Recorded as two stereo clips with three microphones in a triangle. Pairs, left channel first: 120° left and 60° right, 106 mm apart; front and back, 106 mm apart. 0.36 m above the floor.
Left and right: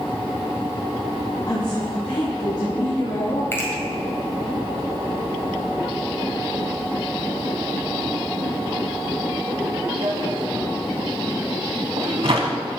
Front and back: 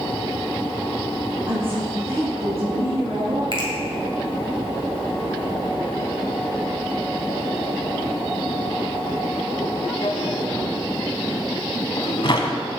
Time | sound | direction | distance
1.5 | a woman speaking | 160° left | 3 m
3.5 | a finger snap | straight behind | 2 m
10.0 | a drawer | 35° right | 1.2 m